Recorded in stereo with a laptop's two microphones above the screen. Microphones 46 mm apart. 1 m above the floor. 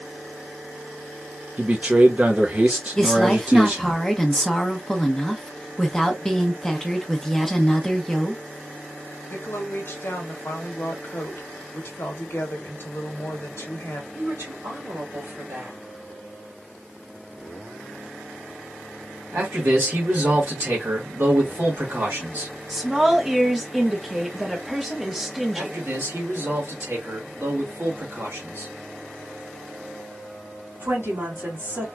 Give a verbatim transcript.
He betrayed neither haste nor agitation. Is life not hard and sorrowful enough without being fettered with yet another yoke? Nicola reached down the finely wrought coat, which fell together into little more than two hands. You were too honorable for that. After this, he resolved to take her, though with full precautions. Small ears indicate that a person is stingy. After this, he resolved to take her, though with full precautions. Twenty months and such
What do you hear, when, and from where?
1.6 s a man speaking: 35° right (ahead or behind), 1.0 m
3.0 s a woman speaking: 5° left (ahead or behind), 0.7 m
9.3 s a woman speaking: 55° left (ahead or behind), 0.9 m
14.2 s a woman speaking: 55° right (ahead or behind), 1.5 m
19.3 s a man speaking: 60° right (ahead or behind), 1.4 m
22.7 s a woman speaking: 10° right (ahead or behind), 0.8 m
25.5 s a man speaking: 65° right (ahead or behind), 1.6 m
30.8 s a woman speaking: 55° right (ahead or behind), 1.8 m